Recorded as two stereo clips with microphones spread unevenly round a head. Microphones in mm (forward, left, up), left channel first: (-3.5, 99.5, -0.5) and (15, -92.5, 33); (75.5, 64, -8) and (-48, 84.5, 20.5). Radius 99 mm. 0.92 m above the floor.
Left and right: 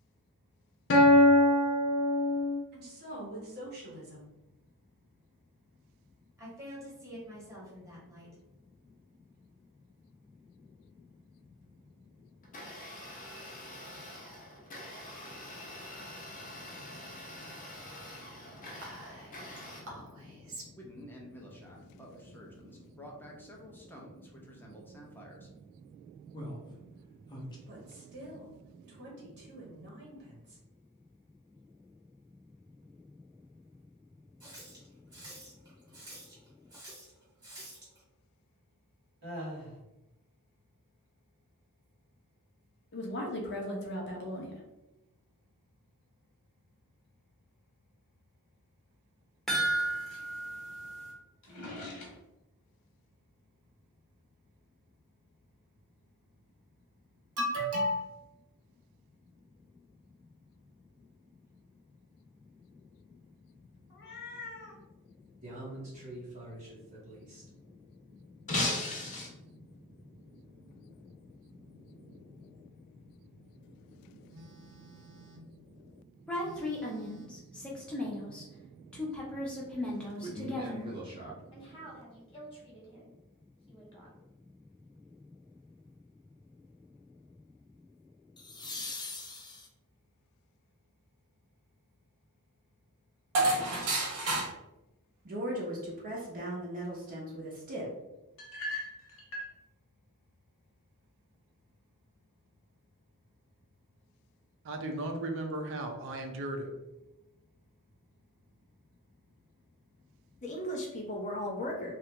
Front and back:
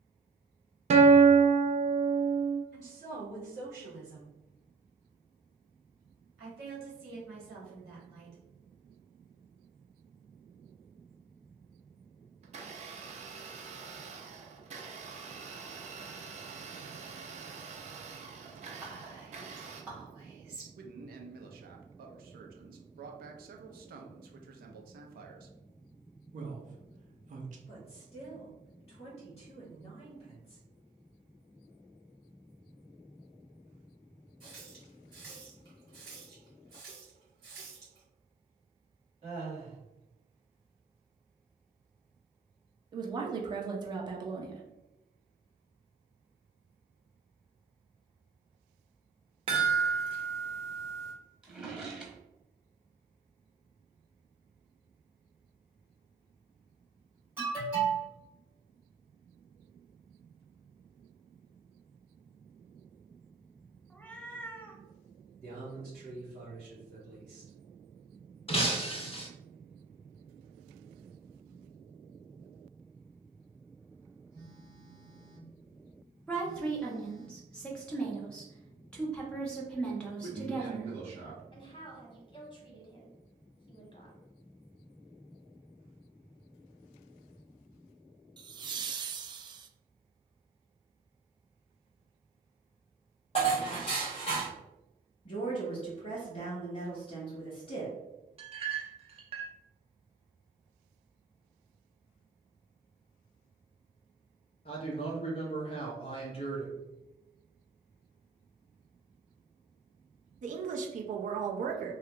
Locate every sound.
0.9 s a guitar: 135° left, 0.6 m
2.7 s a woman speaking: 130° right, 1.4 m
6.4 s a woman speaking: 165° right, 1.5 m
12.4 s a blender: 150° left, 0.7 m
18.8 s whispering: 100° right, 1.4 m
20.8 s a man speaking: 170° left, 0.6 m
26.3 s a man speaking: 150° left, 0.8 m
27.7 s a woman speaking: 55° right, 1.0 m
34.4 s a running tap: 155° right, 1.9 m
39.2 s laughter: 120° right, 1.6 m
42.9 s a woman speaking: 105° left, 0.7 m
49.5 s a chime: 170° right, 0.7 m
51.4 s a drawer: 90° left, 1.0 m
57.4 s an alarm: 105° right, 1.1 m
63.9 s a cat meowing: 80° left, 0.7 m
65.4 s a man speaking: 150° right, 1.8 m
68.5 s breaking glass: 40° left, 0.7 m
74.3 s a phone buzzing: 80° right, 0.6 m
76.3 s a woman speaking: 35° left, 0.6 m
80.2 s a man speaking: 150° right, 1.1 m
81.5 s a woman speaking: 25° left, 1.1 m
88.4 s laughter: 120° left, 0.5 m
93.3 s dishes clattering: 70° right, 0.9 m
95.2 s a woman speaking: 35° right, 0.7 m
98.4 s a clink: 125° left, 0.8 m
104.7 s a man speaking: 55° right, 0.5 m
110.4 s a woman speaking: 140° left, 0.6 m